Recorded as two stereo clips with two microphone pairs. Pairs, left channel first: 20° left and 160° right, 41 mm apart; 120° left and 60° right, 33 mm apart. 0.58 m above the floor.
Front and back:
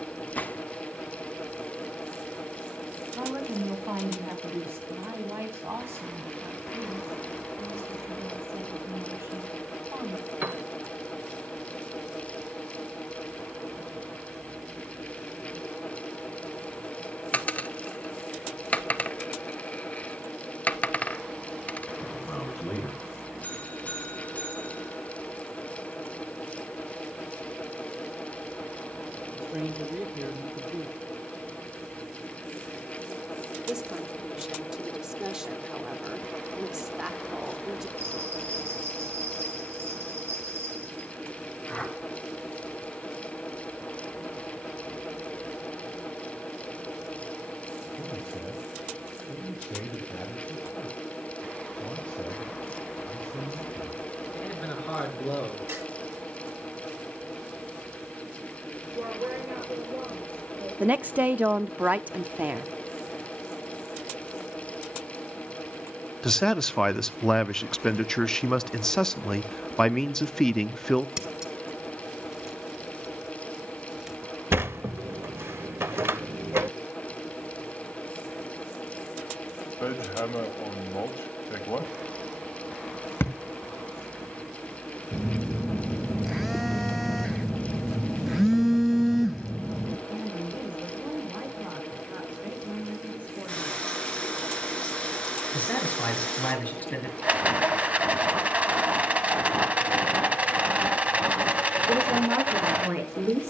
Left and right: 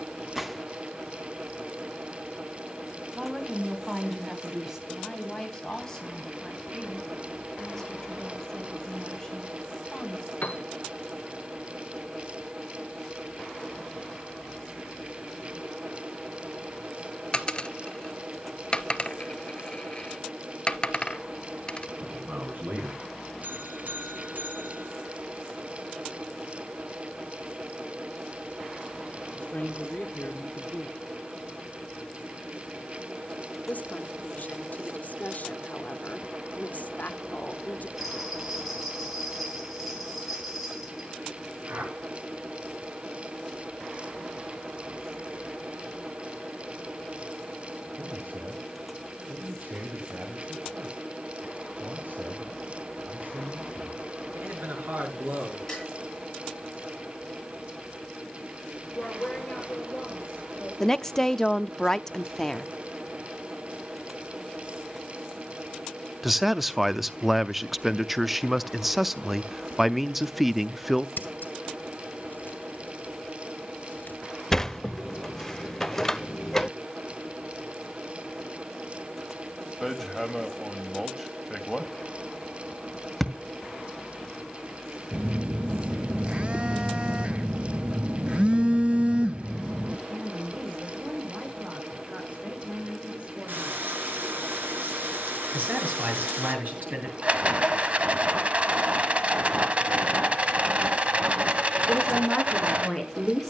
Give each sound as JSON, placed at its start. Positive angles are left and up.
{"t": 0.3, "sound": "a gunshot", "azimuth_deg": 20, "distance_m": 0.6}
{"t": 3.1, "sound": "a woman speaking", "azimuth_deg": -135, "distance_m": 5.0}
{"t": 4.9, "sound": "a woman speaking", "azimuth_deg": -170, "distance_m": 5.0}
{"t": 10.4, "sound": "a piano", "azimuth_deg": 155, "distance_m": 1.6}
{"t": 17.3, "sound": "a dropped coin", "azimuth_deg": 65, "distance_m": 0.8}
{"t": 22.0, "sound": "a man speaking", "azimuth_deg": -40, "distance_m": 6.5}
{"t": 23.4, "sound": "a buzzer", "azimuth_deg": -35, "distance_m": 4.5}
{"t": 29.4, "sound": "a man speaking", "azimuth_deg": 160, "distance_m": 1.5}
{"t": 33.7, "sound": "a woman speaking", "azimuth_deg": 125, "distance_m": 1.8}
{"t": 38.0, "sound": "a bell", "azimuth_deg": -145, "distance_m": 6.5}
{"t": 41.7, "sound": "a whoosh", "azimuth_deg": -60, "distance_m": 10.0}
{"t": 48.0, "sound": "a man speaking", "azimuth_deg": -45, "distance_m": 3.5}
{"t": 54.3, "sound": "a man speaking", "azimuth_deg": -45, "distance_m": 7.0}
{"t": 55.7, "sound": "dishes clattering", "azimuth_deg": -160, "distance_m": 9.0}
{"t": 58.9, "sound": "a woman speaking", "azimuth_deg": 175, "distance_m": 8.5}
{"t": 60.8, "sound": "a woman speaking", "azimuth_deg": -175, "distance_m": 0.7}
{"t": 66.2, "sound": "a man speaking", "azimuth_deg": 10, "distance_m": 0.6}
{"t": 71.2, "sound": "scissors", "azimuth_deg": 125, "distance_m": 2.0}
{"t": 74.5, "sound": "a sliding door", "azimuth_deg": -160, "distance_m": 0.5}
{"t": 79.8, "sound": "hammering", "azimuth_deg": 30, "distance_m": 1.6}
{"t": 85.1, "sound": "a phone buzzing", "azimuth_deg": -75, "distance_m": 0.7}
{"t": 90.1, "sound": "a woman speaking", "azimuth_deg": -115, "distance_m": 7.0}
{"t": 93.5, "sound": "frying", "azimuth_deg": -50, "distance_m": 4.0}
{"t": 95.5, "sound": "a man speaking", "azimuth_deg": -35, "distance_m": 7.5}
{"t": 97.2, "sound": "a rattle", "azimuth_deg": -110, "distance_m": 1.4}
{"t": 101.9, "sound": "a woman speaking", "azimuth_deg": -160, "distance_m": 6.5}